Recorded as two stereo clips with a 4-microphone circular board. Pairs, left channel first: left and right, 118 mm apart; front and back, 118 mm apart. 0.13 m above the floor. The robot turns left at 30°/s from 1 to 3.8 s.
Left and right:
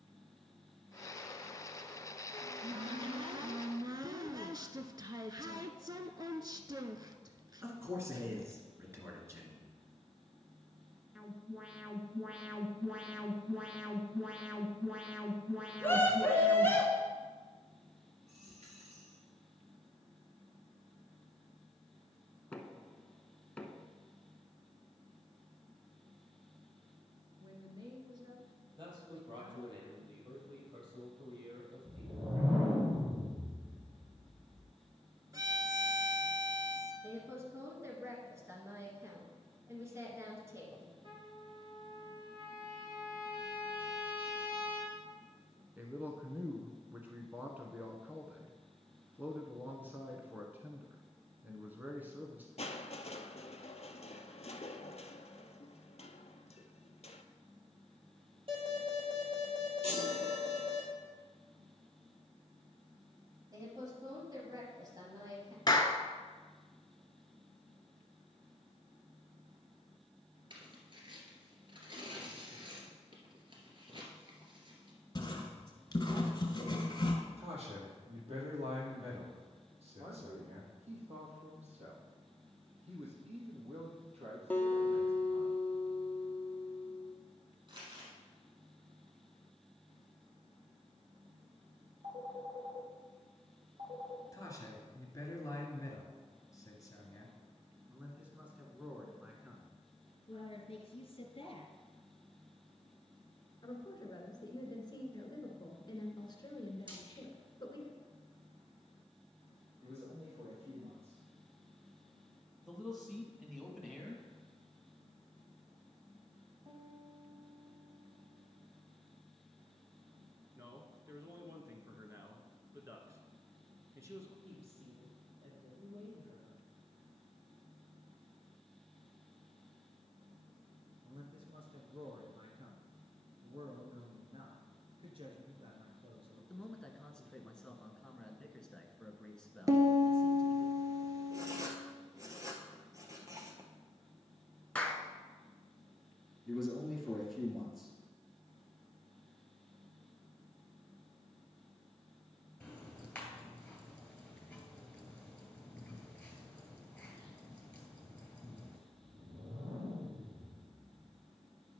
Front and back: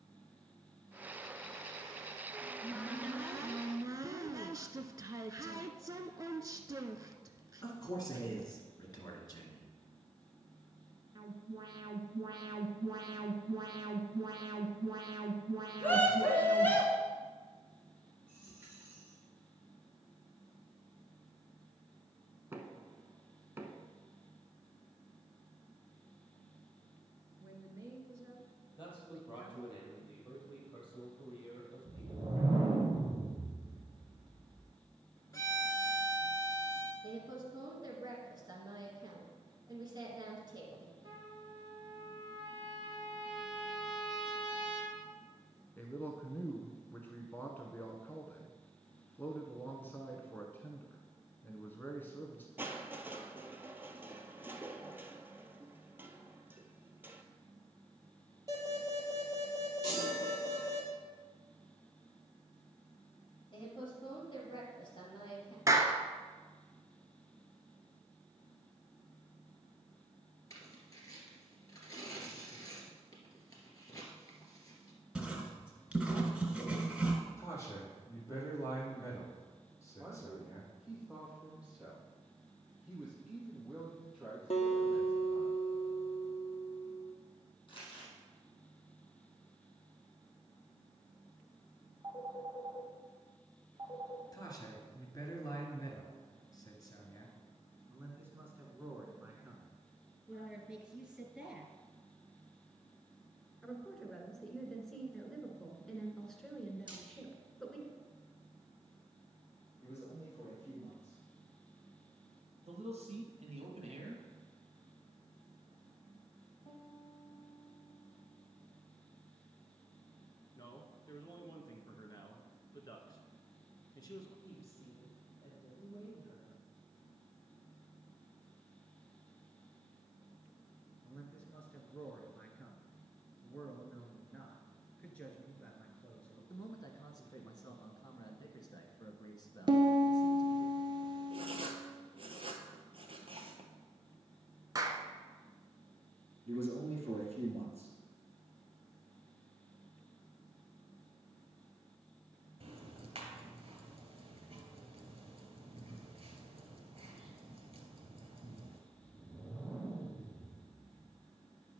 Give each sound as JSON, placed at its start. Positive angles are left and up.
{"t": 2.4, "sound": "a cupboard door", "azimuth_deg": -90, "distance_m": 0.6}
{"t": 7.6, "sound": "a man speaking", "azimuth_deg": -35, "distance_m": 2.0}
{"t": 11.2, "sound": "an alarm", "azimuth_deg": -165, "distance_m": 1.1}
{"t": 15.8, "sound": "a scream", "azimuth_deg": 50, "distance_m": 1.3}
{"t": 18.3, "sound": "a dropped coin", "azimuth_deg": -105, "distance_m": 4.0}
{"t": 22.5, "sound": "knocking", "azimuth_deg": 150, "distance_m": 0.8}
{"t": 27.4, "sound": "a woman speaking", "azimuth_deg": -125, "distance_m": 1.7}
{"t": 28.8, "sound": "a man speaking", "azimuth_deg": -45, "distance_m": 3.5}
{"t": 31.9, "sound": "a whoosh", "azimuth_deg": -125, "distance_m": 3.0}
{"t": 35.3, "sound": "a violin", "azimuth_deg": -45, "distance_m": 1.4}
{"t": 37.0, "sound": "a woman speaking", "azimuth_deg": -145, "distance_m": 2.0}
{"t": 41.0, "sound": "a trumpet", "azimuth_deg": -125, "distance_m": 3.0}
{"t": 45.8, "sound": "a man speaking", "azimuth_deg": -45, "distance_m": 1.1}
{"t": 52.6, "sound": "crushing", "azimuth_deg": 110, "distance_m": 0.8}
{"t": 58.5, "sound": "an alarm", "azimuth_deg": -125, "distance_m": 3.0}
{"t": 59.8, "sound": "a chime", "azimuth_deg": -55, "distance_m": 3.0}
{"t": 63.5, "sound": "a woman speaking", "azimuth_deg": -40, "distance_m": 3.0}
{"t": 65.7, "sound": "a clap", "azimuth_deg": 130, "distance_m": 1.2}
{"t": 70.5, "sound": "tearing paper", "azimuth_deg": -55, "distance_m": 2.0}
{"t": 75.2, "sound": "writing", "azimuth_deg": 100, "distance_m": 1.8}
{"t": 77.4, "sound": "a man speaking", "azimuth_deg": -60, "distance_m": 4.0}
{"t": 80.0, "sound": "a man speaking", "azimuth_deg": -100, "distance_m": 3.5}
{"t": 84.5, "sound": "a guitar", "azimuth_deg": 15, "distance_m": 1.2}
{"t": 87.7, "sound": "crumpling", "azimuth_deg": -45, "distance_m": 4.5}
{"t": 92.0, "sound": "a phone ringing", "azimuth_deg": -115, "distance_m": 3.5}
{"t": 94.3, "sound": "a man speaking", "azimuth_deg": 40, "distance_m": 2.0}
{"t": 97.9, "sound": "a man speaking", "azimuth_deg": -145, "distance_m": 1.6}
{"t": 100.3, "sound": "a woman speaking", "azimuth_deg": 95, "distance_m": 1.7}
{"t": 103.6, "sound": "a woman speaking", "azimuth_deg": 85, "distance_m": 1.8}
{"t": 106.9, "sound": "frying", "azimuth_deg": -135, "distance_m": 2.5}
{"t": 109.8, "sound": "a man speaking", "azimuth_deg": -75, "distance_m": 4.5}
{"t": 112.6, "sound": "a man speaking", "azimuth_deg": 180, "distance_m": 2.5}
{"t": 116.7, "sound": "a piano", "azimuth_deg": -40, "distance_m": 3.5}
{"t": 120.5, "sound": "a man speaking", "azimuth_deg": -35, "distance_m": 1.4}
{"t": 124.4, "sound": "a woman speaking", "azimuth_deg": -60, "distance_m": 4.0}
{"t": 131.0, "sound": "a man speaking", "azimuth_deg": -75, "distance_m": 1.8}
{"t": 136.5, "sound": "a man speaking", "azimuth_deg": 10, "distance_m": 1.3}
{"t": 139.7, "sound": "a piano", "azimuth_deg": -145, "distance_m": 1.1}
{"t": 141.3, "sound": "writing", "azimuth_deg": -150, "distance_m": 1.1}
{"t": 144.8, "sound": "a clap", "azimuth_deg": 155, "distance_m": 1.0}
{"t": 146.5, "sound": "a man speaking", "azimuth_deg": 175, "distance_m": 3.0}
{"t": 152.6, "sound": "ticking", "azimuth_deg": 170, "distance_m": 2.0}
{"t": 158.9, "sound": "a whoosh", "azimuth_deg": -90, "distance_m": 3.0}